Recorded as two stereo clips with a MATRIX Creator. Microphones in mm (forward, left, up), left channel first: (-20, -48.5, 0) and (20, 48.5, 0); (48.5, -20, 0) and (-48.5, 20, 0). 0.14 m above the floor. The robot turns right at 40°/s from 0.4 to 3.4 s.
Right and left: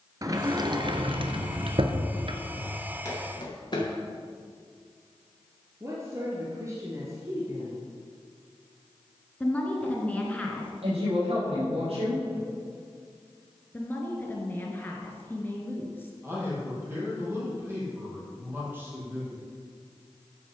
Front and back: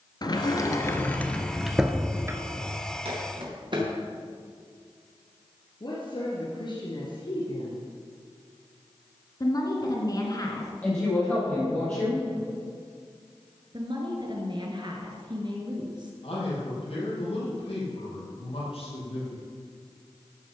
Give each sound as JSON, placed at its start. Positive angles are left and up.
{"t": 0.2, "sound": "a sliding door", "azimuth_deg": 20, "distance_m": 0.8}
{"t": 3.0, "sound": "footsteps", "azimuth_deg": -175, "distance_m": 4.0}
{"t": 5.8, "sound": "a woman speaking", "azimuth_deg": 10, "distance_m": 2.5}
{"t": 9.4, "sound": "a woman speaking", "azimuth_deg": -45, "distance_m": 2.0}
{"t": 10.8, "sound": "a woman speaking", "azimuth_deg": 50, "distance_m": 5.5}
{"t": 13.7, "sound": "a woman speaking", "azimuth_deg": 180, "distance_m": 2.0}
{"t": 16.2, "sound": "a man speaking", "azimuth_deg": 0, "distance_m": 5.0}